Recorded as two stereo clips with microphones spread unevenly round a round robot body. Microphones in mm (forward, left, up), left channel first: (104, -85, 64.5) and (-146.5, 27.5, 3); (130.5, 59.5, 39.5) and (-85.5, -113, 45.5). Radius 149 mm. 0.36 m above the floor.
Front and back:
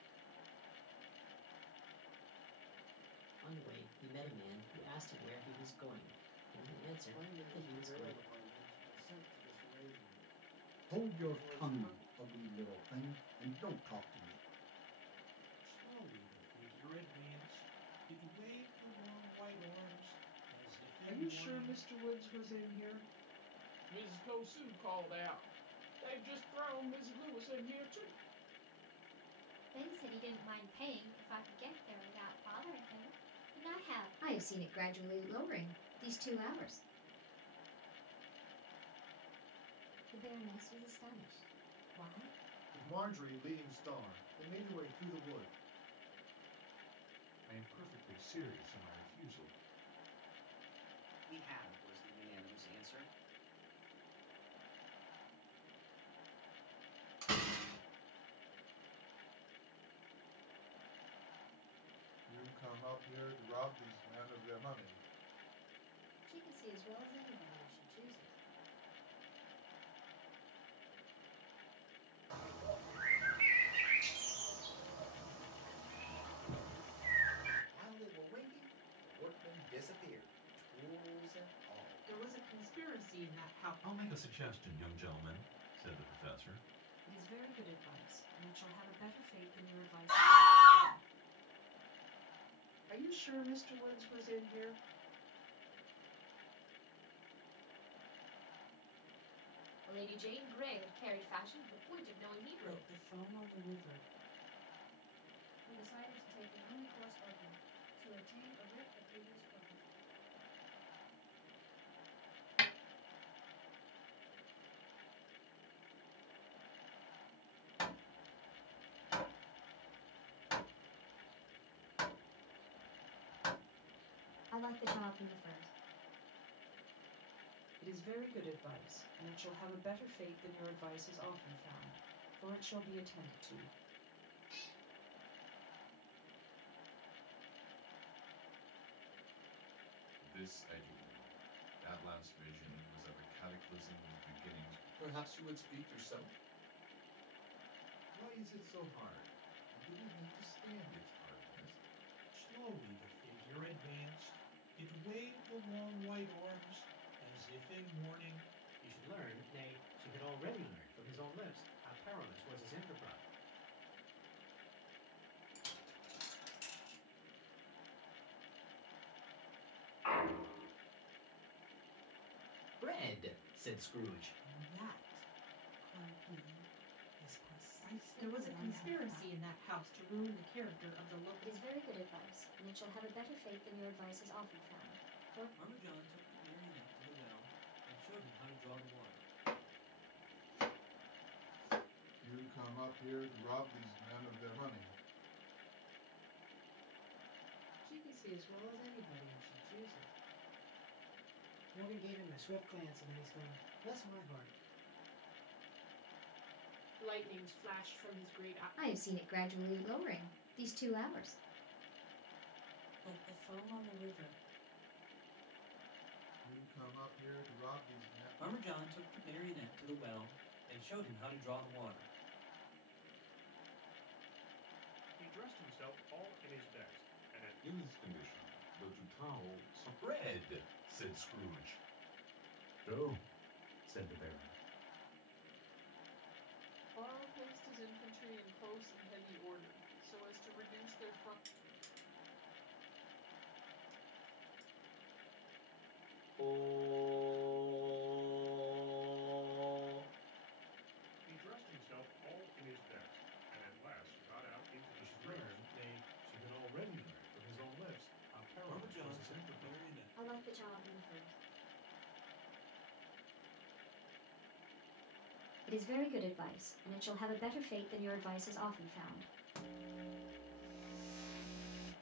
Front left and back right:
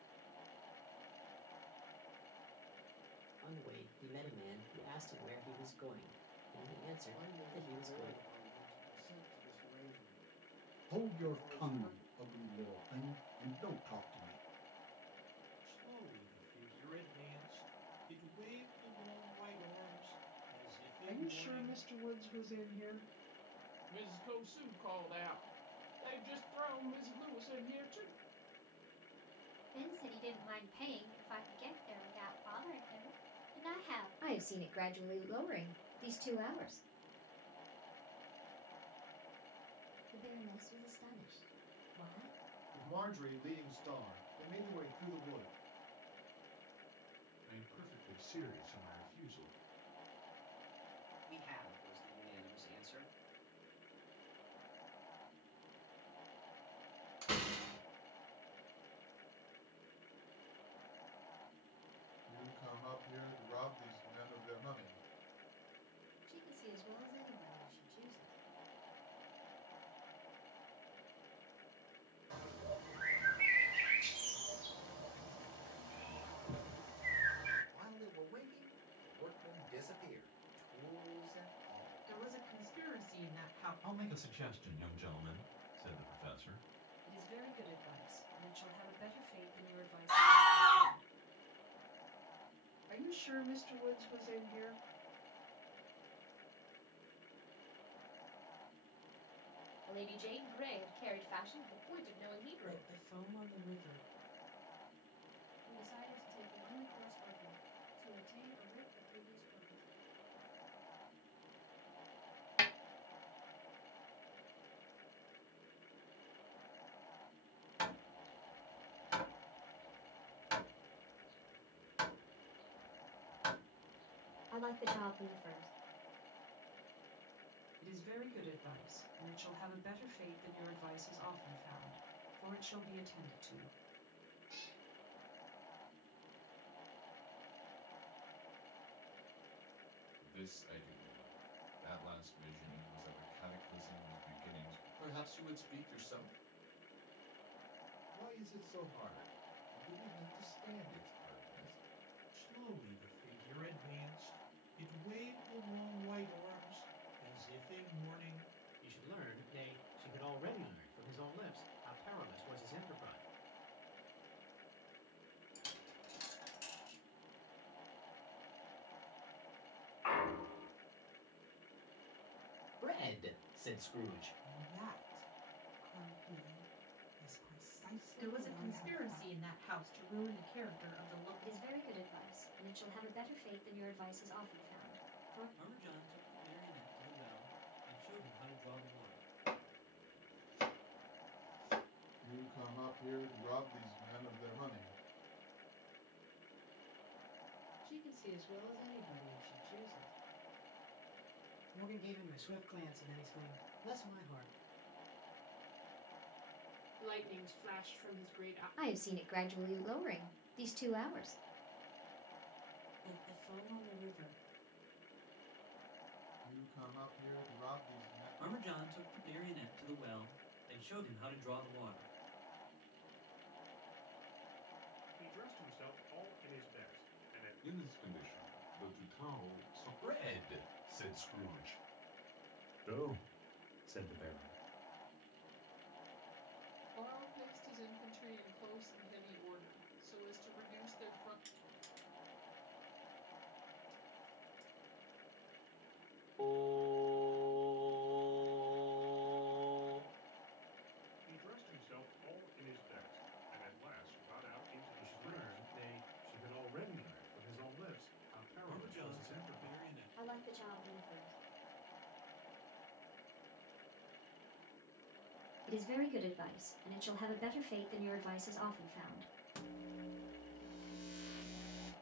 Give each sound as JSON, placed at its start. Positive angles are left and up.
{"t": 3.4, "sound": "a man speaking", "azimuth_deg": -65, "distance_m": 1.1}
{"t": 7.1, "sound": "a man speaking", "azimuth_deg": 95, "distance_m": 0.9}
{"t": 10.9, "sound": "a man speaking", "azimuth_deg": -155, "distance_m": 1.6}
{"t": 15.7, "sound": "a man speaking", "azimuth_deg": 170, "distance_m": 1.4}
{"t": 21.1, "sound": "a woman speaking", "azimuth_deg": -95, "distance_m": 0.9}
{"t": 23.9, "sound": "a woman speaking", "azimuth_deg": 160, "distance_m": 0.9}
{"t": 29.7, "sound": "a woman speaking", "azimuth_deg": 125, "distance_m": 1.1}
{"t": 34.2, "sound": "a woman speaking", "azimuth_deg": -65, "distance_m": 1.3}
{"t": 40.1, "sound": "a woman speaking", "azimuth_deg": -150, "distance_m": 1.5}
{"t": 42.7, "sound": "a man speaking", "azimuth_deg": -110, "distance_m": 1.8}
{"t": 47.5, "sound": "a man speaking", "azimuth_deg": -30, "distance_m": 1.8}
{"t": 51.3, "sound": "a man speaking", "azimuth_deg": 130, "distance_m": 1.4}
{"t": 57.2, "sound": "a door slam", "azimuth_deg": 170, "distance_m": 1.4}
{"t": 62.3, "sound": "a man speaking", "azimuth_deg": 90, "distance_m": 1.4}
{"t": 66.3, "sound": "a woman speaking", "azimuth_deg": -100, "distance_m": 1.1}
{"t": 72.3, "sound": "a bird", "azimuth_deg": 175, "distance_m": 0.7}
{"t": 77.7, "sound": "a man speaking", "azimuth_deg": 180, "distance_m": 1.2}
{"t": 82.1, "sound": "a woman speaking", "azimuth_deg": 150, "distance_m": 1.8}
{"t": 83.8, "sound": "a man speaking", "azimuth_deg": 150, "distance_m": 1.5}
{"t": 87.1, "sound": "a woman speaking", "azimuth_deg": -105, "distance_m": 1.8}
{"t": 90.1, "sound": "a scream", "azimuth_deg": -45, "distance_m": 1.2}
{"t": 92.9, "sound": "a woman speaking", "azimuth_deg": 165, "distance_m": 1.2}
{"t": 99.9, "sound": "a woman speaking", "azimuth_deg": -15, "distance_m": 1.2}
{"t": 102.7, "sound": "a woman speaking", "azimuth_deg": -30, "distance_m": 1.4}
{"t": 105.7, "sound": "a woman speaking", "azimuth_deg": 150, "distance_m": 1.2}
{"t": 112.6, "sound": "a snare drum", "azimuth_deg": -25, "distance_m": 0.6}
{"t": 117.8, "sound": "hammering", "azimuth_deg": -110, "distance_m": 1.5}
{"t": 124.5, "sound": "a woman speaking", "azimuth_deg": -55, "distance_m": 1.1}
{"t": 127.8, "sound": "a woman speaking", "azimuth_deg": -140, "distance_m": 1.2}
{"t": 134.5, "sound": "a cat meowing", "azimuth_deg": -65, "distance_m": 0.8}
{"t": 140.2, "sound": "a man speaking", "azimuth_deg": 155, "distance_m": 1.5}
{"t": 145.0, "sound": "a man speaking", "azimuth_deg": 165, "distance_m": 1.5}
{"t": 148.2, "sound": "a man speaking", "azimuth_deg": 0, "distance_m": 1.4}
{"t": 152.3, "sound": "a man speaking", "azimuth_deg": -175, "distance_m": 1.4}
{"t": 158.8, "sound": "a man speaking", "azimuth_deg": 85, "distance_m": 0.9}
{"t": 165.6, "sound": "a dropped coin", "azimuth_deg": -20, "distance_m": 0.8}
{"t": 170.0, "sound": "a clunk", "azimuth_deg": 15, "distance_m": 0.7}
{"t": 172.8, "sound": "a man speaking", "azimuth_deg": 90, "distance_m": 1.0}
{"t": 174.4, "sound": "a woman speaking", "azimuth_deg": 145, "distance_m": 1.7}
{"t": 178.2, "sound": "a woman speaking", "azimuth_deg": 125, "distance_m": 1.6}
{"t": 181.4, "sound": "a woman speaking", "azimuth_deg": -170, "distance_m": 0.9}
{"t": 185.6, "sound": "a man speaking", "azimuth_deg": -105, "distance_m": 1.8}
{"t": 189.5, "sound": "chopping", "azimuth_deg": -20, "distance_m": 1.4}
{"t": 192.2, "sound": "a man speaking", "azimuth_deg": 50, "distance_m": 1.4}
{"t": 197.8, "sound": "a woman speaking", "azimuth_deg": 35, "distance_m": 0.8}
{"t": 201.7, "sound": "a man speaking", "azimuth_deg": 50, "distance_m": 1.0}
{"t": 207.0, "sound": "a woman speaking", "azimuth_deg": -160, "distance_m": 0.9}
{"t": 208.8, "sound": "a woman speaking", "azimuth_deg": -45, "distance_m": 0.8}
{"t": 213.0, "sound": "a woman speaking", "azimuth_deg": -25, "distance_m": 1.8}
{"t": 216.4, "sound": "a man speaking", "azimuth_deg": -80, "distance_m": 1.3}
{"t": 218.4, "sound": "a man speaking", "azimuth_deg": -110, "distance_m": 1.7}
{"t": 225.2, "sound": "a man speaking", "azimuth_deg": 95, "distance_m": 0.8}
{"t": 227.6, "sound": "a man speaking", "azimuth_deg": 85, "distance_m": 0.9}
{"t": 230.0, "sound": "a man speaking", "azimuth_deg": 100, "distance_m": 1.5}
{"t": 232.9, "sound": "a man speaking", "azimuth_deg": -50, "distance_m": 0.9}
{"t": 236.9, "sound": "a woman speaking", "azimuth_deg": -125, "distance_m": 0.9}
{"t": 241.4, "sound": "crushing", "azimuth_deg": 170, "distance_m": 1.1}
{"t": 246.4, "sound": "singing", "azimuth_deg": -55, "distance_m": 1.2}
{"t": 251.3, "sound": "a man speaking", "azimuth_deg": 155, "distance_m": 1.0}
{"t": 255.0, "sound": "a man speaking", "azimuth_deg": 145, "distance_m": 1.3}
{"t": 258.7, "sound": "a man speaking", "azimuth_deg": 180, "distance_m": 1.0}
{"t": 260.2, "sound": "a woman speaking", "azimuth_deg": 100, "distance_m": 0.9}
{"t": 265.7, "sound": "a woman speaking", "azimuth_deg": -130, "distance_m": 0.9}
{"t": 269.6, "sound": "a microwave", "azimuth_deg": 75, "distance_m": 1.2}